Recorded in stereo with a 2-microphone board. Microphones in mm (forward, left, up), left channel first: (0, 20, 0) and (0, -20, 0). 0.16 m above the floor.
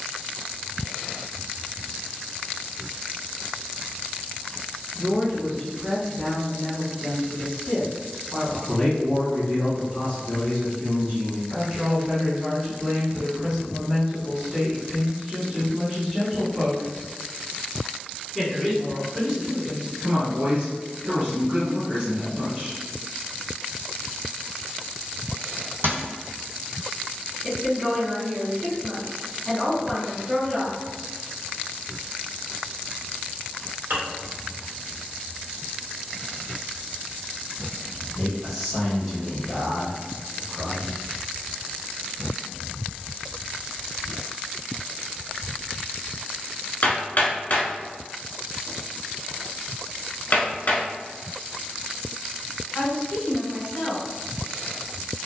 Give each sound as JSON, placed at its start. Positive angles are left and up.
{"t": 5.0, "sound": "a woman speaking", "side_deg": 20, "distance_m": 1.7}
{"t": 8.7, "sound": "a man speaking", "side_deg": 20, "distance_m": 1.7}
{"t": 11.5, "sound": "a woman speaking", "side_deg": -20, "distance_m": 1.4}
{"t": 18.4, "sound": "a man speaking", "side_deg": -5, "distance_m": 1.7}
{"t": 20.0, "sound": "a woman speaking", "side_deg": -30, "distance_m": 1.2}
{"t": 25.8, "sound": "a dropped coin", "side_deg": -80, "distance_m": 1.4}
{"t": 27.4, "sound": "a woman speaking", "side_deg": -10, "distance_m": 1.8}
{"t": 33.9, "sound": "dishes clattering", "side_deg": -55, "distance_m": 1.4}
{"t": 38.1, "sound": "a man speaking", "side_deg": -5, "distance_m": 1.1}
{"t": 46.8, "sound": "hammering", "side_deg": 45, "distance_m": 0.9}
{"t": 52.8, "sound": "a woman speaking", "side_deg": 35, "distance_m": 1.5}